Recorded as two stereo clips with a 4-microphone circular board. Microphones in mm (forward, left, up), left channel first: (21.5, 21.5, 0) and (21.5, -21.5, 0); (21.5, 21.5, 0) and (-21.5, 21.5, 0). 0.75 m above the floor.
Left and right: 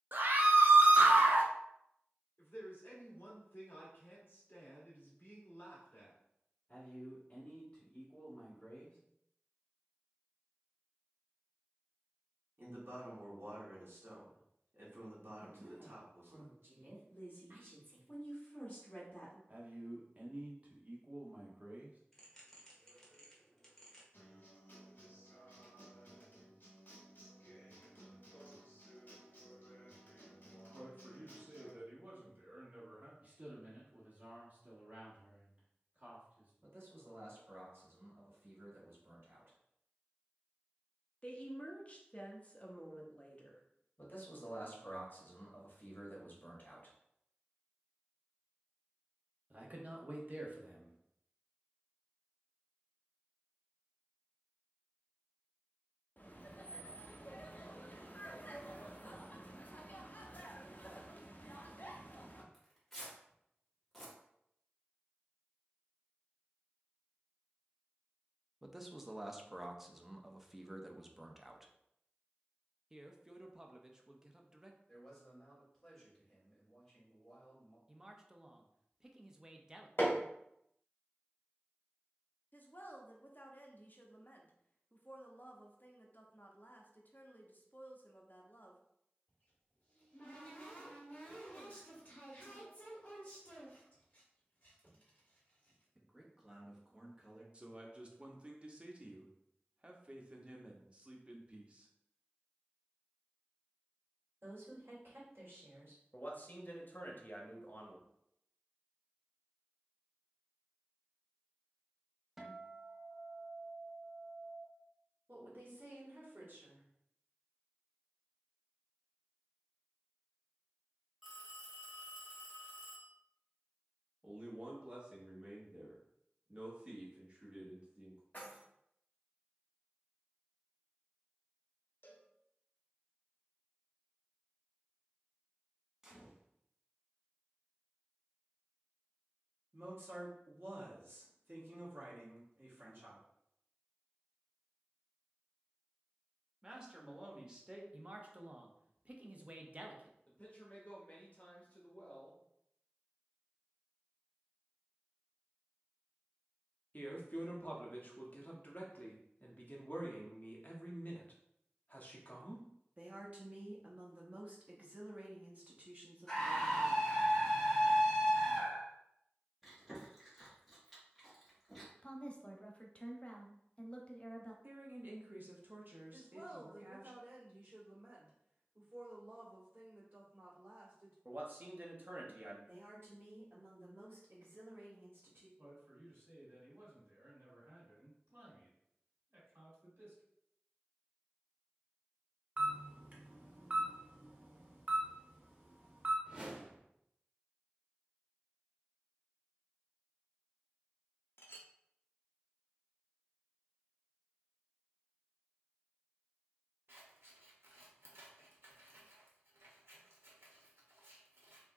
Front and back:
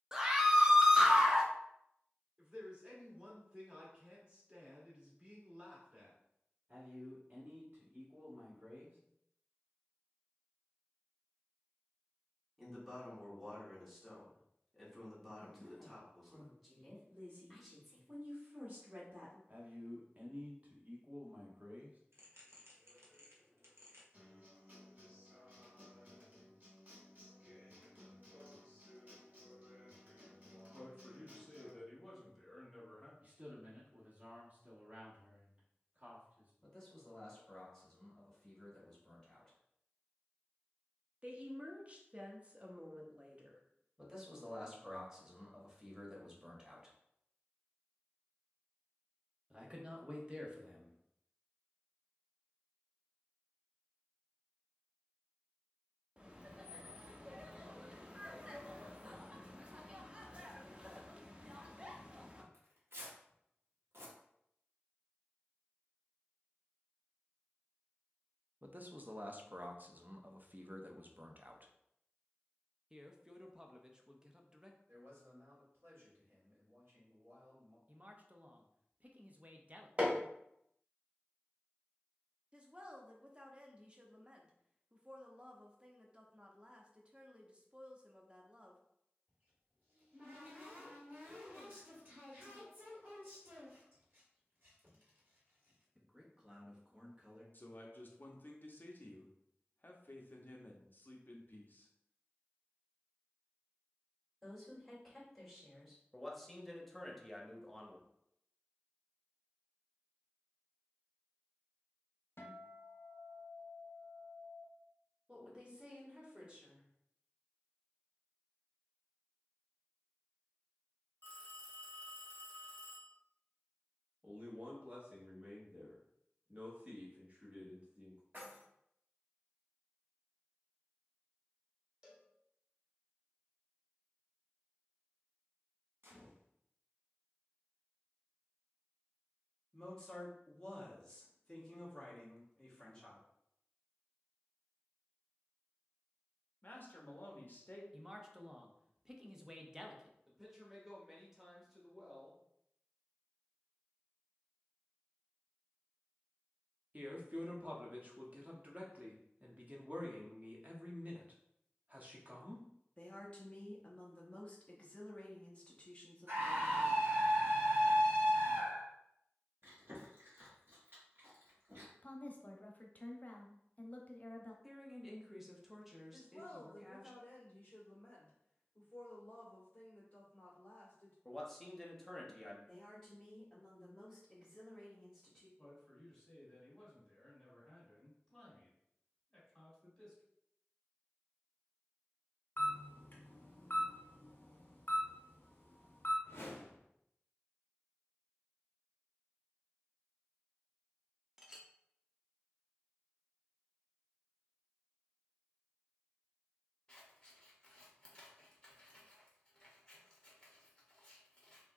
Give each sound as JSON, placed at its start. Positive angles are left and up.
{"t": 0.1, "sound": "a scream", "azimuth_deg": -110, "distance_m": 0.8}
{"t": 2.4, "sound": "a man speaking", "azimuth_deg": 115, "distance_m": 2.0}
{"t": 6.7, "sound": "a man speaking", "azimuth_deg": 150, "distance_m": 1.9}
{"t": 12.6, "sound": "a man speaking", "azimuth_deg": -90, "distance_m": 1.8}
{"t": 15.4, "sound": "a woman speaking", "azimuth_deg": -95, "distance_m": 2.5}
{"t": 17.1, "sound": "a woman speaking", "azimuth_deg": 135, "distance_m": 1.7}
{"t": 19.5, "sound": "a man speaking", "azimuth_deg": -135, "distance_m": 1.1}
{"t": 22.1, "sound": "a bell", "azimuth_deg": 170, "distance_m": 1.2}
{"t": 24.1, "sound": "a guitar", "azimuth_deg": 130, "distance_m": 1.7}
{"t": 30.7, "sound": "a man speaking", "azimuth_deg": -95, "distance_m": 1.2}
{"t": 33.2, "sound": "a man speaking", "azimuth_deg": -130, "distance_m": 1.4}
{"t": 36.6, "sound": "a man speaking", "azimuth_deg": -75, "distance_m": 2.5}
{"t": 41.2, "sound": "a woman speaking", "azimuth_deg": 135, "distance_m": 0.9}
{"t": 44.0, "sound": "a man speaking", "azimuth_deg": 115, "distance_m": 1.5}
{"t": 49.5, "sound": "a man speaking", "azimuth_deg": -125, "distance_m": 1.0}
{"t": 56.2, "sound": "laughter", "azimuth_deg": 120, "distance_m": 0.8}
{"t": 62.5, "sound": "tearing paper", "azimuth_deg": 170, "distance_m": 1.9}
{"t": 68.6, "sound": "a man speaking", "azimuth_deg": -170, "distance_m": 0.6}
{"t": 72.9, "sound": "a man speaking", "azimuth_deg": -140, "distance_m": 0.5}
{"t": 74.9, "sound": "a man speaking", "azimuth_deg": 175, "distance_m": 2.5}
{"t": 77.9, "sound": "a man speaking", "azimuth_deg": -160, "distance_m": 0.6}
{"t": 80.0, "sound": "hammering", "azimuth_deg": 125, "distance_m": 1.6}
{"t": 82.5, "sound": "a woman speaking", "azimuth_deg": 115, "distance_m": 0.8}
{"t": 89.3, "sound": "a cupboard door", "azimuth_deg": 140, "distance_m": 2.0}
{"t": 96.0, "sound": "a man speaking", "azimuth_deg": -140, "distance_m": 1.1}
{"t": 97.5, "sound": "a man speaking", "azimuth_deg": -35, "distance_m": 0.9}
{"t": 104.4, "sound": "a woman speaking", "azimuth_deg": -85, "distance_m": 2.5}
{"t": 106.1, "sound": "a man speaking", "azimuth_deg": 85, "distance_m": 1.0}
{"t": 112.4, "sound": "a guitar", "azimuth_deg": -10, "distance_m": 1.0}
{"t": 115.3, "sound": "a woman speaking", "azimuth_deg": -120, "distance_m": 1.7}
{"t": 121.2, "sound": "a phone ringing", "azimuth_deg": -175, "distance_m": 1.9}
{"t": 124.2, "sound": "a man speaking", "azimuth_deg": -140, "distance_m": 1.5}
{"t": 128.3, "sound": "keys jangling", "azimuth_deg": 145, "distance_m": 1.8}
{"t": 132.0, "sound": "a cowbell", "azimuth_deg": 110, "distance_m": 1.0}
{"t": 136.0, "sound": "a gunshot", "azimuth_deg": -165, "distance_m": 1.3}
{"t": 139.7, "sound": "a man speaking", "azimuth_deg": -75, "distance_m": 1.7}
{"t": 146.6, "sound": "a man speaking", "azimuth_deg": -30, "distance_m": 1.1}
{"t": 147.9, "sound": "a man speaking", "azimuth_deg": -115, "distance_m": 0.7}
{"t": 150.3, "sound": "a man speaking", "azimuth_deg": 100, "distance_m": 1.1}
{"t": 156.9, "sound": "a man speaking", "azimuth_deg": 130, "distance_m": 1.0}
{"t": 163.0, "sound": "a woman speaking", "azimuth_deg": -55, "distance_m": 0.8}
{"t": 166.3, "sound": "a scream", "azimuth_deg": 165, "distance_m": 1.7}
{"t": 169.6, "sound": "chewing", "azimuth_deg": 180, "distance_m": 1.7}
{"t": 172.0, "sound": "a woman speaking", "azimuth_deg": 35, "distance_m": 0.8}
{"t": 174.6, "sound": "a woman speaking", "azimuth_deg": -100, "distance_m": 0.8}
{"t": 176.1, "sound": "a woman speaking", "azimuth_deg": -50, "distance_m": 2.0}
{"t": 181.2, "sound": "a man speaking", "azimuth_deg": -85, "distance_m": 1.1}
{"t": 182.7, "sound": "a woman speaking", "azimuth_deg": -80, "distance_m": 1.9}
{"t": 185.6, "sound": "a man speaking", "azimuth_deg": -80, "distance_m": 2.5}
{"t": 192.6, "sound": "a camera shutter", "azimuth_deg": -40, "distance_m": 1.3}
{"t": 196.2, "sound": "a whoosh", "azimuth_deg": -25, "distance_m": 1.0}
{"t": 201.4, "sound": "a clink", "azimuth_deg": 100, "distance_m": 0.5}
{"t": 206.9, "sound": "scissors", "azimuth_deg": -70, "distance_m": 1.2}